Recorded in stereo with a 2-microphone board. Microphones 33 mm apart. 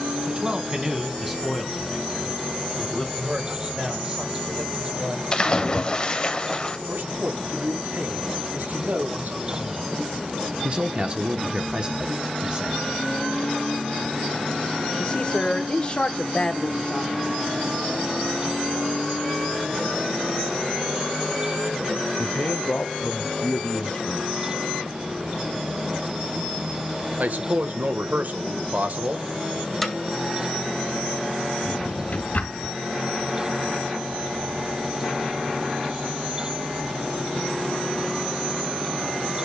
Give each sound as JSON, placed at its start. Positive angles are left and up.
{"t": 0.3, "sound": "a man speaking", "side_deg": -25, "distance_m": 2.0}
{"t": 3.2, "sound": "a man speaking", "side_deg": -25, "distance_m": 1.6}
{"t": 5.3, "sound": "a splash", "side_deg": 30, "distance_m": 1.0}
{"t": 6.9, "sound": "a man speaking", "side_deg": -75, "distance_m": 6.5}
{"t": 10.6, "sound": "a man speaking", "side_deg": -35, "distance_m": 0.9}
{"t": 15.0, "sound": "a man speaking", "side_deg": 30, "distance_m": 0.9}
{"t": 22.2, "sound": "a man speaking", "side_deg": 45, "distance_m": 0.7}
{"t": 27.2, "sound": "a man speaking", "side_deg": -65, "distance_m": 1.3}
{"t": 29.8, "sound": "hammering", "side_deg": 10, "distance_m": 1.9}
{"t": 31.6, "sound": "a drawer", "side_deg": 55, "distance_m": 4.5}